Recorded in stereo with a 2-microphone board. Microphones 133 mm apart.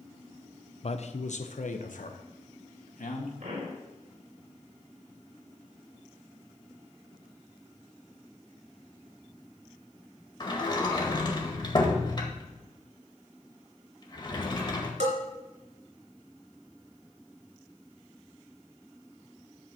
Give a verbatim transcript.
But he was afraid of her. And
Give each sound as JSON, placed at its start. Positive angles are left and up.
{"t": 0.8, "sound": "a man speaking", "side_deg": 50, "distance_m": 0.8}
{"t": 3.4, "sound": "a pop", "side_deg": -75, "distance_m": 4.5}
{"t": 10.4, "sound": "a sliding door", "side_deg": 35, "distance_m": 1.8}
{"t": 15.0, "sound": "a bell", "side_deg": -60, "distance_m": 3.0}